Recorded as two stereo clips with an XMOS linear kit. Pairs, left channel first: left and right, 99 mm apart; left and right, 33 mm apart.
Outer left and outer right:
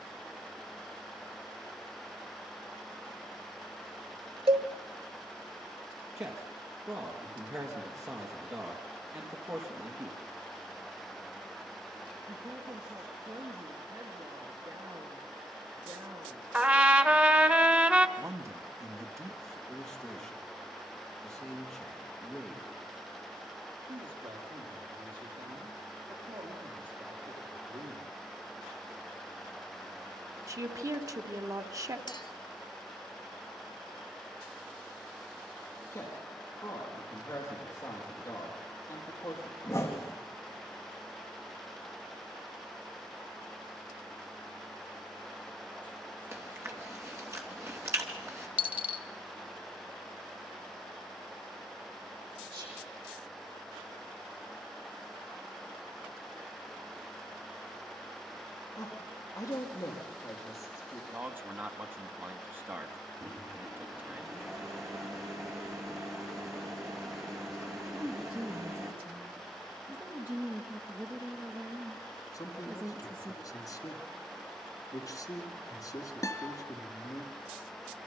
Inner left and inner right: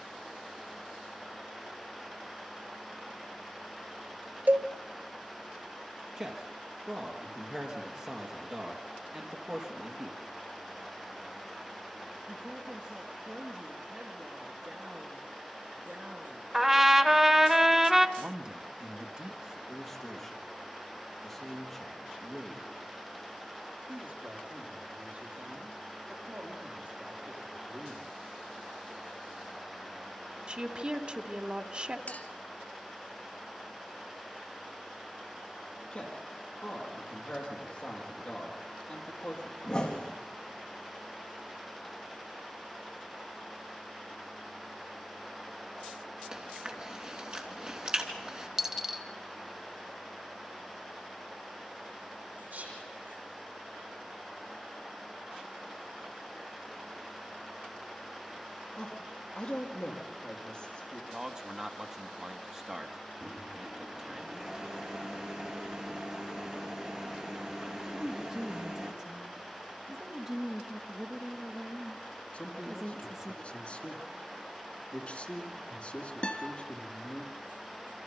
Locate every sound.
4.5 s a cowbell: 70° right (ahead or behind), 1.7 m
6.2 s a man speaking: 30° right (ahead or behind), 5 m
12.3 s a woman speaking: 40° right (ahead or behind), 4 m
16.5 s a trumpet: 15° right (ahead or behind), 1.0 m
18.2 s a man speaking: 30° right (ahead or behind), 1.5 m
19.7 s a man speaking: 5° left (ahead or behind), 5.5 m
23.9 s a man speaking: 55° right (ahead or behind), 6 m
30.5 s a woman speaking: 35° right (ahead or behind), 1.2 m
32.1 s a clink: 50° left (ahead or behind), 1.5 m
35.9 s a man speaking: 25° left (ahead or behind), 8.5 m
39.6 s a whoosh: 25° left (ahead or behind), 3 m
46.3 s chewing: 30° right (ahead or behind), 3 m
48.6 s a dropped coin: 15° right (ahead or behind), 0.6 m
52.5 s whispering: 65° right (ahead or behind), 8.5 m
58.8 s a woman speaking: 30° left (ahead or behind), 6.5 m
61.1 s a man speaking: 20° right (ahead or behind), 1.4 m
63.2 s a microwave: 35° right (ahead or behind), 3.5 m
67.9 s a woman speaking: 20° right (ahead or behind), 3.5 m
72.3 s a man speaking: 35° left (ahead or behind), 2.5 m
76.2 s a guitar: 30° left (ahead or behind), 1.9 m